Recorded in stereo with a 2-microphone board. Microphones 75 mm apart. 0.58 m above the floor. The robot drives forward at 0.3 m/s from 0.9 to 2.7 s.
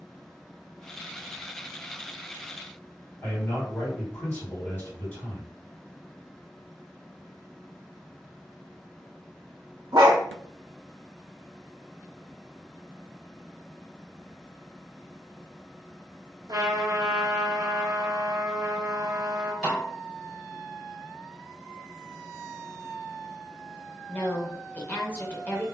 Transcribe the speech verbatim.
I am not rightly principled as to the time. No, the answer to every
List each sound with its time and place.
3.2 s a man speaking: 30° left (ahead or behind), 1.8 m
9.9 s a dog barking: 85° right, 0.7 m
16.5 s a trumpet: 60° right (ahead or behind), 0.6 m
19.6 s a snare drum: 10° left (ahead or behind), 1.4 m
24.1 s a woman speaking: 25° left (ahead or behind), 0.6 m